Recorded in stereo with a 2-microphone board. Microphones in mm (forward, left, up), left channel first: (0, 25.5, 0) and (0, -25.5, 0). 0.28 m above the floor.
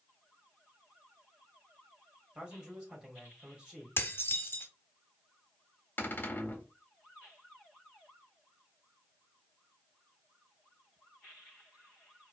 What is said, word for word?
Tarzan drew his hunting knife from its sheath.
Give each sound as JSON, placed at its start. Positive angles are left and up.
{"t": 2.4, "sound": "a man speaking", "side_deg": -20, "distance_m": 1.6}
{"t": 4.0, "sound": "dishes clattering", "side_deg": 45, "distance_m": 0.8}
{"t": 6.0, "sound": "a cupboard door", "side_deg": 35, "distance_m": 0.9}